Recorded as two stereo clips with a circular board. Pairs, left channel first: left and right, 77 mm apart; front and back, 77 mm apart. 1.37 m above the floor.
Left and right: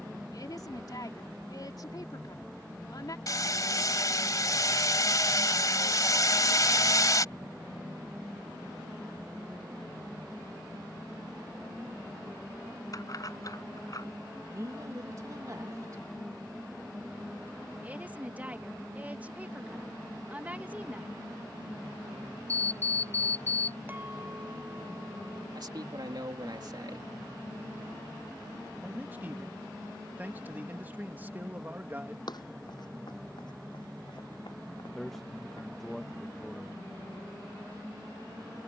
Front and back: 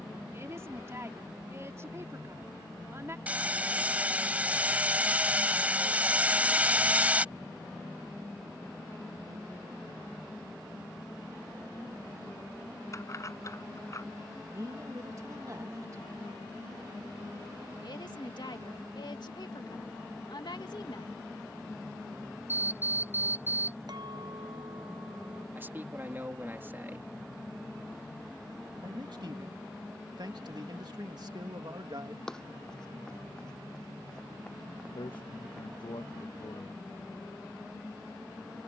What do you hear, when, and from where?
0.3 s a woman speaking: 125° left
3.3 s hammering: 110° left
12.9 s keys jangling: 50° left
14.5 s a woman speaking: 135° right
17.8 s a woman speaking: 20° right
22.5 s an alarm clock: 140° left
23.9 s a clink: 155° right
25.6 s a man speaking: 115° right
28.8 s a man speaking: 155° right
32.3 s running footsteps: 80° left
35.0 s a man speaking: straight ahead